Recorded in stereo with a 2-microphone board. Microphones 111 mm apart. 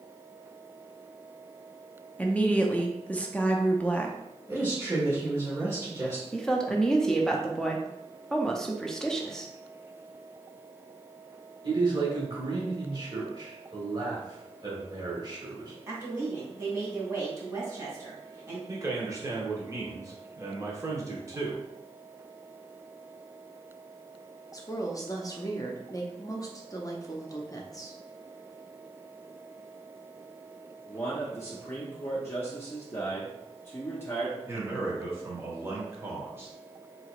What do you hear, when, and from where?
2.2 s a woman speaking: 10° left (ahead or behind), 0.5 m
4.5 s a woman speaking: 35° right (ahead or behind), 1.6 m
6.3 s a woman speaking: 5° left (ahead or behind), 0.6 m
11.6 s a man speaking: 45° right (ahead or behind), 1.7 m
15.9 s a woman speaking: 25° right (ahead or behind), 2.0 m
18.7 s a man speaking: 30° right (ahead or behind), 1.2 m
24.5 s a woman speaking: 30° left (ahead or behind), 0.6 m
30.9 s a man speaking: 20° left (ahead or behind), 0.7 m
34.5 s a man speaking: 20° right (ahead or behind), 1.2 m